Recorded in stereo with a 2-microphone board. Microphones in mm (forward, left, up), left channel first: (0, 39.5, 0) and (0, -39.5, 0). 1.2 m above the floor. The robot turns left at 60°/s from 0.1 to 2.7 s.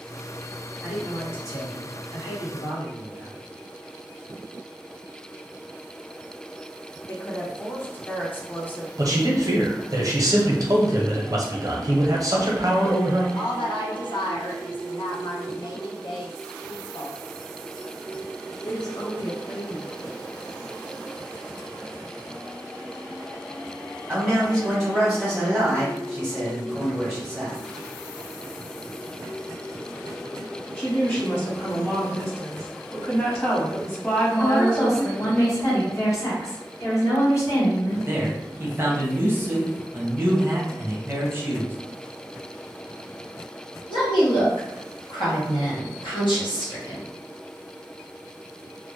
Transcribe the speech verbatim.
I didn't know what to tell you. I hated to bother you about it. They could have forced their explosive. But she did fear that if she simply told him that it must be done, he would have such a power over her. All that I desire is to have my remaining days peaceful. It is only a dream. Oh, now he's going to roast us alive, she said in the corner where she sat. She knew she must have come a long distance, but could not tell if it was five miles. However closely one may study fair sex, there is no understanding. There, he found a new suit, a new hat, and a pair of shoes. Let me look, cried Nan, conscience-stricken.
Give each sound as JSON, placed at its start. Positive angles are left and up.
{"t": 0.8, "sound": "a man speaking", "azimuth_deg": 180, "distance_m": 1.1}
{"t": 7.1, "sound": "a woman speaking", "side_deg": 25, "distance_m": 0.7}
{"t": 9.0, "sound": "a man speaking", "side_deg": -45, "distance_m": 0.7}
{"t": 13.3, "sound": "a woman speaking", "side_deg": 85, "distance_m": 0.6}
{"t": 18.6, "sound": "a woman speaking", "side_deg": 55, "distance_m": 0.8}
{"t": 24.1, "sound": "a man speaking", "side_deg": 5, "distance_m": 0.9}
{"t": 30.8, "sound": "a woman speaking", "side_deg": 25, "distance_m": 1.0}
{"t": 34.4, "sound": "a woman speaking", "side_deg": 40, "distance_m": 1.0}
{"t": 38.0, "sound": "a man speaking", "side_deg": -30, "distance_m": 0.6}
{"t": 43.9, "sound": "a woman speaking", "side_deg": 75, "distance_m": 1.1}